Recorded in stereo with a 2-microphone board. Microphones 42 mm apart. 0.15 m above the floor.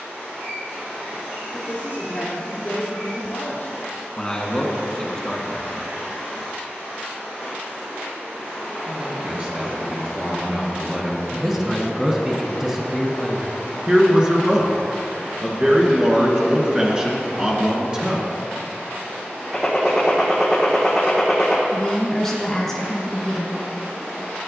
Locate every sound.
1.5 s a man speaking: 45° left (ahead or behind), 2.5 m
4.2 s a man speaking: 15° left (ahead or behind), 1.3 m
8.9 s a man speaking: 30° right (ahead or behind), 2.5 m
11.3 s a man speaking: 10° right (ahead or behind), 1.2 m
13.9 s a man speaking: 25° right (ahead or behind), 1.5 m
19.5 s a gunshot: 5° left (ahead or behind), 1.5 m
21.7 s a woman speaking: 10° left (ahead or behind), 1.4 m